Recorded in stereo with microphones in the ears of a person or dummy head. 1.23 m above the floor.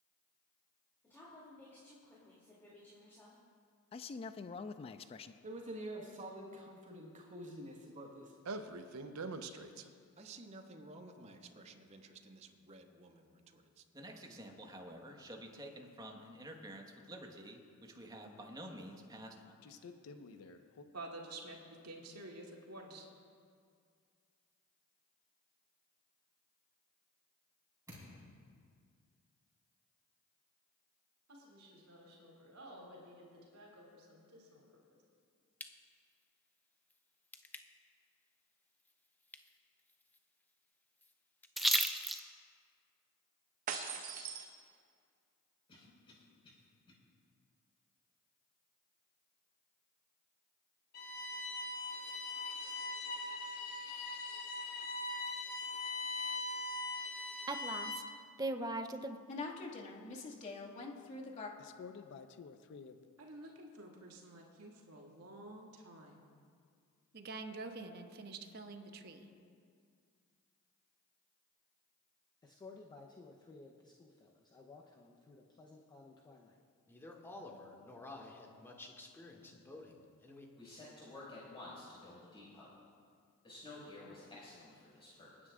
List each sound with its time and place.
1.0 s a woman speaking: 15° left (ahead or behind), 2.5 m
3.9 s a man speaking: 30° left (ahead or behind), 0.5 m
5.4 s a man speaking: 40° right (ahead or behind), 1.5 m
8.4 s a man speaking: 80° right, 0.8 m
10.2 s a man speaking: 35° right (ahead or behind), 1.1 m
13.9 s a man speaking: 20° right (ahead or behind), 1.4 m
19.6 s a man speaking: 80° left, 1.1 m
20.9 s a woman speaking: 80° right, 2.0 m
27.9 s a thud: 25° right (ahead or behind), 3 m
31.3 s a woman speaking: 75° right (ahead or behind), 3 m
35.6 s a crack: 15° left (ahead or behind), 0.6 m
41.6 s a splash: centre (ahead or behind), 0.5 m
43.7 s breaking glass: 40° right (ahead or behind), 0.6 m
45.7 s a cough: 30° left (ahead or behind), 5 m
50.9 s a violin: 55° left (ahead or behind), 2 m
57.5 s a woman speaking: 20° right (ahead or behind), 0.7 m
59.3 s a woman speaking: 40° left (ahead or behind), 2.0 m
61.6 s a man speaking: 65° left (ahead or behind), 0.7 m
63.2 s a woman speaking: 70° right (ahead or behind), 1.3 m
67.1 s a woman speaking: 50° right (ahead or behind), 0.9 m
72.4 s a man speaking: 20° left (ahead or behind), 0.8 m
76.9 s a man speaking: 15° left (ahead or behind), 1.8 m
80.6 s a man speaking: 25° left (ahead or behind), 5.5 m